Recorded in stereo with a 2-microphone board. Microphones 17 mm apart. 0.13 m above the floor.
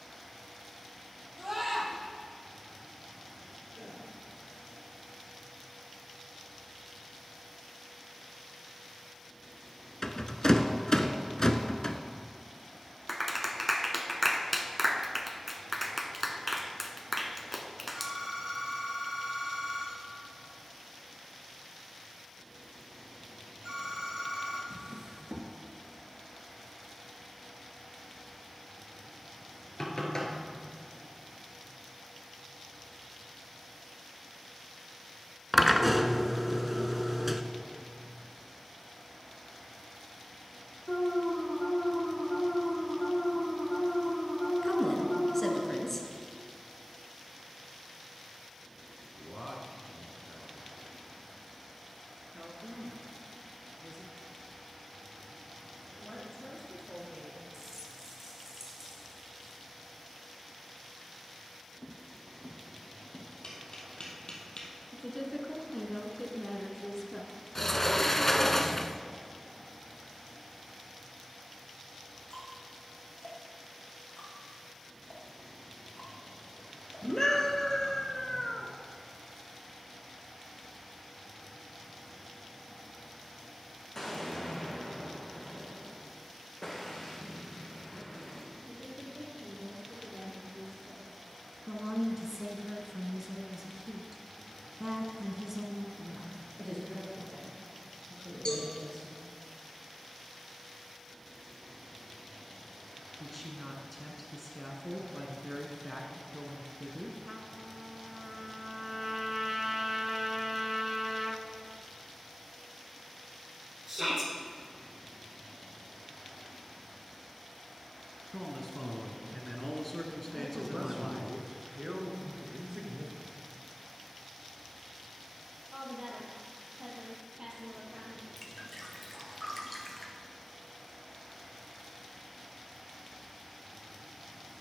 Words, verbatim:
It's a difficult and delicate matter to discuss. No! Belonging to save her from misery was acute. That and his own love. It is perfect. Did she not attempt the scaffold by the very fact of going thither? Shit! Call is following, and then all the circumstances of my life. All the better, because of passing over time.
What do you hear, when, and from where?
1.4 s a scream: 20° right (ahead or behind), 3.5 m
3.7 s a gasp: 10° right (ahead or behind), 3.5 m
10.0 s a rattle: 40° left (ahead or behind), 0.6 m
13.1 s a clap: 5° right (ahead or behind), 0.8 m
17.9 s a phone ringing: 55° right (ahead or behind), 2 m
24.7 s a drawer: 45° right (ahead or behind), 1.2 m
29.8 s knocking: 45° left (ahead or behind), 2 m
35.5 s a drill: 5° right (ahead or behind), 0.6 m
40.9 s an alarm: 40° left (ahead or behind), 1.5 m
44.6 s a woman speaking: 15° left (ahead or behind), 1.2 m
49.2 s a man speaking: centre (ahead or behind), 1.2 m
52.3 s a woman speaking: 15° right (ahead or behind), 1.7 m
56.0 s a woman speaking: 25° left (ahead or behind), 2.5 m
57.5 s a rattle: 25° right (ahead or behind), 2 m
61.8 s footsteps: 75° left (ahead or behind), 2 m; by 63.3 s 35° left (ahead or behind), 2.5 m
63.4 s tapping: 60° left (ahead or behind), 2 m
64.9 s a woman speaking: 10° left (ahead or behind), 1.2 m
67.5 s a sliding door: 20° left (ahead or behind), 0.6 m
72.3 s ticking: 70° left (ahead or behind), 3 m
77.0 s a scream: 30° left (ahead or behind), 1.2 m
84.0 s an explosion: 35° left (ahead or behind), 2.5 m
88.5 s a woman speaking: 10° left (ahead or behind), 4 m
91.7 s a woman speaking: 20° right (ahead or behind), 1.0 m
96.0 s a woman speaking: 20° left (ahead or behind), 2.5 m
98.5 s a cowbell: 55° left (ahead or behind), 3 m
103.2 s a woman speaking: centre (ahead or behind), 1.1 m
107.2 s a trumpet: 15° right (ahead or behind), 0.8 m
113.9 s a shout: 20° right (ahead or behind), 2 m
118.3 s a man speaking: 15° left (ahead or behind), 1.2 m
120.3 s a man speaking: 35° right (ahead or behind), 1.8 m
125.7 s a woman speaking: 65° right (ahead or behind), 3 m
128.4 s dripping: 5° left (ahead or behind), 1.9 m